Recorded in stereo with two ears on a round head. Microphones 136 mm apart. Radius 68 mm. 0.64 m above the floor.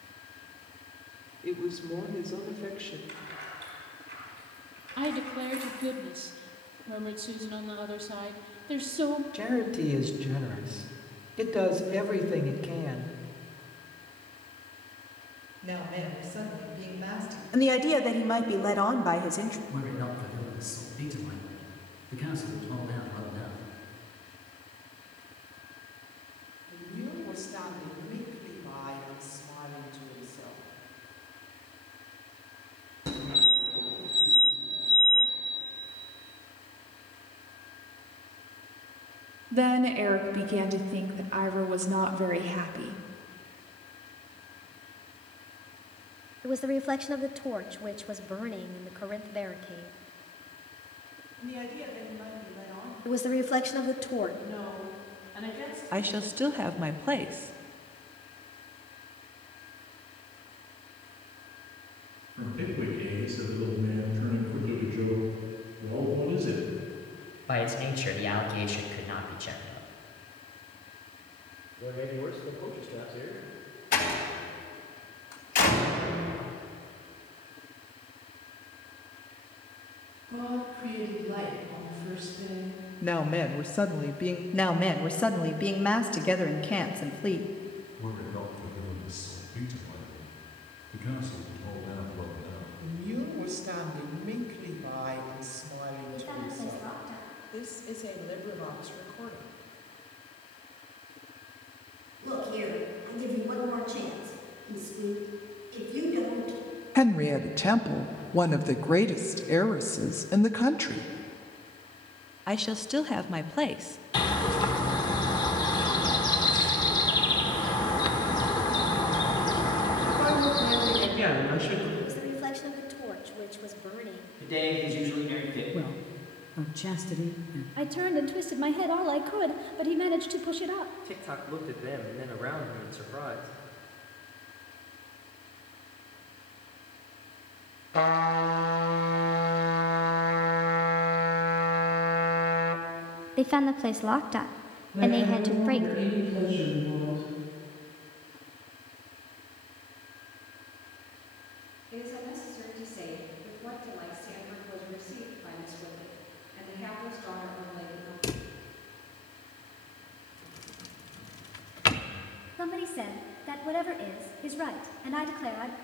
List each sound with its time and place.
1.4 s a woman speaking: 5° left (ahead or behind), 1.9 m
3.1 s keys jangling: 75° right (ahead or behind), 4.5 m
5.0 s a woman speaking: 35° right (ahead or behind), 1.0 m
9.3 s a man speaking: 5° right (ahead or behind), 1.5 m
15.6 s a woman speaking: 50° right (ahead or behind), 3 m
17.5 s a woman speaking: 25° left (ahead or behind), 0.9 m
19.7 s a man speaking: 60° left (ahead or behind), 5.5 m
26.7 s a woman speaking: 70° left (ahead or behind), 3.5 m
33.1 s a fire alarm: 20° right (ahead or behind), 3 m
39.5 s a woman speaking: 50° right (ahead or behind), 1.0 m
46.4 s a woman speaking: 5° right (ahead or behind), 0.6 m
51.4 s a woman speaking: 10° right (ahead or behind), 4.5 m
53.0 s a woman speaking: 45° left (ahead or behind), 1.0 m
54.4 s a woman speaking: 10° left (ahead or behind), 5.5 m
55.9 s a woman speaking: 15° right (ahead or behind), 0.6 m
62.4 s a man speaking: 45° right (ahead or behind), 6 m
67.5 s a man speaking: 60° left (ahead or behind), 2.5 m
71.8 s a man speaking: 40° left (ahead or behind), 1.9 m
73.9 s a door slam: 65° left (ahead or behind), 3 m
80.3 s a woman speaking: 55° right (ahead or behind), 7 m
83.0 s a woman speaking: 10° left (ahead or behind), 0.6 m
84.5 s a woman speaking: 10° left (ahead or behind), 0.9 m
88.0 s a man speaking: 50° left (ahead or behind), 2.5 m
92.8 s a woman speaking: 75° right (ahead or behind), 2.5 m
96.1 s a woman speaking: 25° left (ahead or behind), 3.5 m
97.5 s a woman speaking: 35° left (ahead or behind), 2.5 m
102.2 s a woman speaking: 65° right (ahead or behind), 5 m
107.0 s a woman speaking: 15° left (ahead or behind), 0.6 m
112.5 s a woman speaking: 5° right (ahead or behind), 0.5 m
114.1 s a bird: 30° left (ahead or behind), 1.0 m
120.1 s a woman speaking: 60° left (ahead or behind), 3.5 m
122.0 s a woman speaking: 45° left (ahead or behind), 1.4 m
124.4 s a man speaking: 20° left (ahead or behind), 4.5 m
125.7 s a man speaking: 20° left (ahead or behind), 0.8 m
127.8 s a woman speaking: 35° right (ahead or behind), 0.8 m
131.1 s a man speaking: 15° right (ahead or behind), 1.5 m
137.9 s a trumpet: 70° left (ahead or behind), 0.9 m
143.4 s a woman speaking: 5° right (ahead or behind), 0.5 m
144.9 s a woman speaking: 20° right (ahead or behind), 6 m
151.9 s a woman speaking: 15° left (ahead or behind), 7 m
158.2 s a drawer: 25° left (ahead or behind), 0.5 m
162.6 s a woman speaking: 10° left (ahead or behind), 1.1 m